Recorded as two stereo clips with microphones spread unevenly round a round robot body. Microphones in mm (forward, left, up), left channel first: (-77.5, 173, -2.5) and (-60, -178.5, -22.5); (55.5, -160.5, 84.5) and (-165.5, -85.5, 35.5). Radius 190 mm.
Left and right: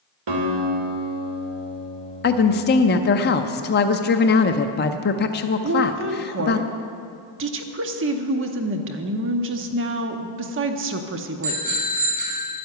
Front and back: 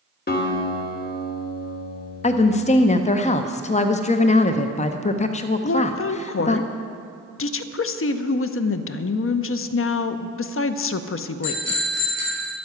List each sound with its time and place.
0.3 s a guitar: 70° right, 2.5 m
2.2 s a woman speaking: 45° left, 0.5 m
5.6 s a woman speaking: 45° right, 0.8 m
11.4 s a bicycle bell: 120° right, 4.5 m